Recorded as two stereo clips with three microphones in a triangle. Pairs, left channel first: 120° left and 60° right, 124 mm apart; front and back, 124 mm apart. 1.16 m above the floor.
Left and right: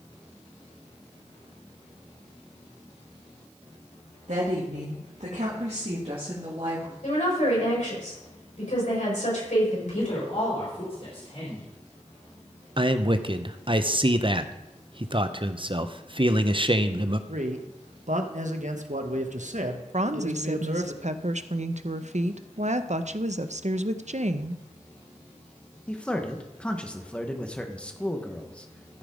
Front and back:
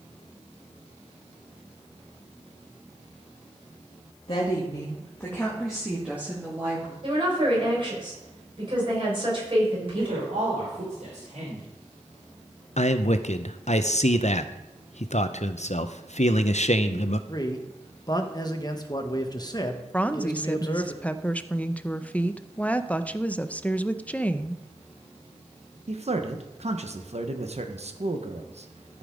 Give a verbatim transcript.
That evening, the Count received us in the library. They were not very anxious, because they had such faith in Peter. All our footsteps tend. I am wicked. I see that, he thought to himself, feeling ashamed. Three, but as against what we have just said, Phronsie, said Missus Pepper, springing to her feet. Why, I thought she was upstairs with Jane. He flirted, consciously flirted with certain schoolgirls,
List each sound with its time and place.
4.3 s a woman speaking: 45° right, 2 m; by 6.9 s 120° right, 2.5 m
7.0 s a woman speaking: 135° left, 5 m
9.9 s a man speaking: 160° left, 3.5 m
12.8 s a man speaking: 15° right, 0.7 m
17.3 s a man speaking: 55° right, 1.1 m
19.9 s a woman speaking: 80° right, 0.6 m
25.9 s a man speaking: 160° right, 1.2 m